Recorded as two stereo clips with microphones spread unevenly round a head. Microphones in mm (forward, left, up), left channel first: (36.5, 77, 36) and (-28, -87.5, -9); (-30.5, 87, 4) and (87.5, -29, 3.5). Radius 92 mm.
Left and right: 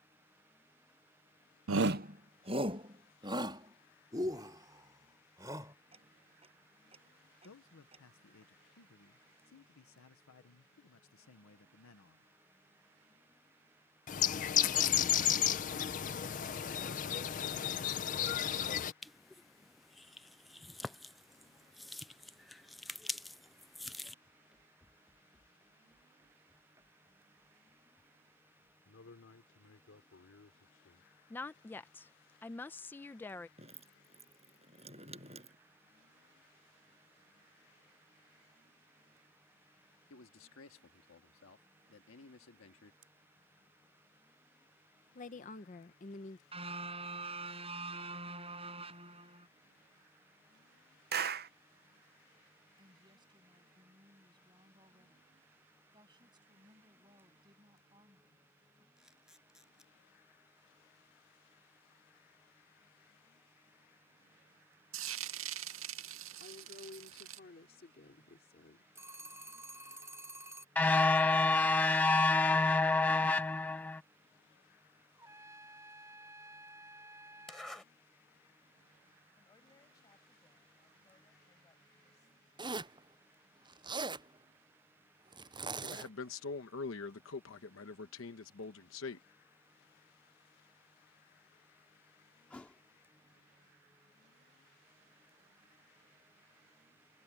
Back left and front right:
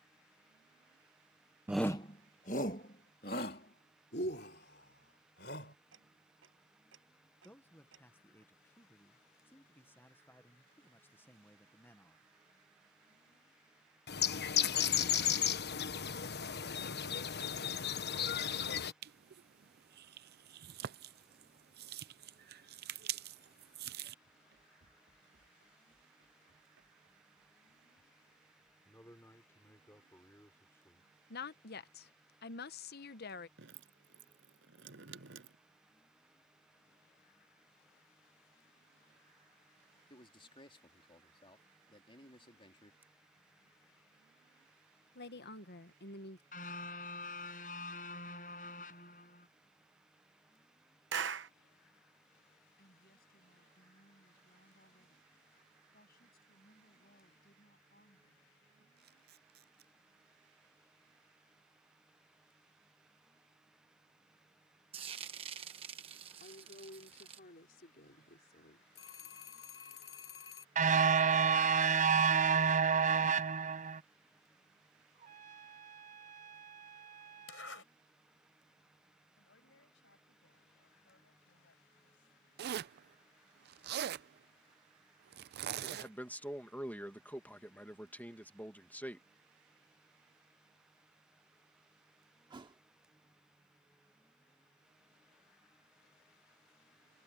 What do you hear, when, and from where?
1.7 s a shout: 125° right; by 5.7 s 175° left
5.9 s ticking: 55° right
7.4 s a man speaking: 60° left
14.1 s a bird: 115° left
19.0 s crushing: 25° right
24.2 s running footsteps: 25° right; by 28.8 s 50° right
28.9 s a man speaking: 60° left
31.3 s a woman speaking: 135° left
33.6 s dripping: 50° right
40.1 s a man speaking: 75° left
43.0 s a pop: 125° right
45.1 s a woman speaking: 120° left
46.5 s a car horn: 175° right
51.1 s a clap: 75° right
52.8 s a woman speaking: straight behind
59.0 s a camera shutter: 25° right
64.9 s frying: 105° right
66.4 s a woman speaking: 105° left
69.0 s a phone ringing: 165° left
70.8 s a car horn: 5° right
75.2 s a trumpet: 30° right
77.5 s a zipper: 155° left
79.4 s a woman speaking: 135° left
82.6 s a zipper: 40° right
85.8 s a man speaking: 55° left
92.5 s a thud: 5° left